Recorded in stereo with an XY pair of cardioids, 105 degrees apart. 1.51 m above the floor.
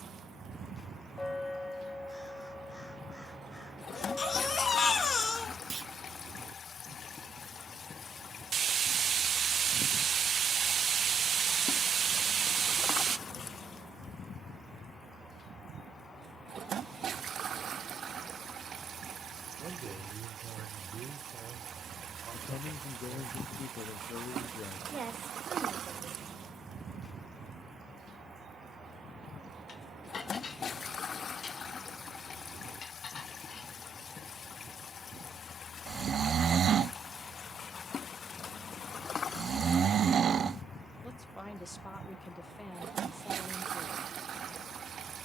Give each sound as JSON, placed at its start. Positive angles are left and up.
{"t": 1.2, "sound": "a bell", "azimuth_deg": 30, "distance_m": 1.8}
{"t": 4.0, "sound": "a baby crying", "azimuth_deg": 50, "distance_m": 2.0}
{"t": 5.7, "sound": "a clunk", "azimuth_deg": -35, "distance_m": 0.8}
{"t": 8.5, "sound": "frying", "azimuth_deg": -45, "distance_m": 0.7}
{"t": 19.6, "sound": "a man speaking", "azimuth_deg": -50, "distance_m": 1.4}
{"t": 22.3, "sound": "a man speaking", "azimuth_deg": 65, "distance_m": 0.6}
{"t": 24.9, "sound": "a woman speaking", "azimuth_deg": -40, "distance_m": 2.0}
{"t": 29.7, "sound": "dishes clattering", "azimuth_deg": 60, "distance_m": 1.4}
{"t": 35.9, "sound": "snoring", "azimuth_deg": -45, "distance_m": 0.7}
{"t": 41.0, "sound": "a woman speaking", "azimuth_deg": 15, "distance_m": 1.4}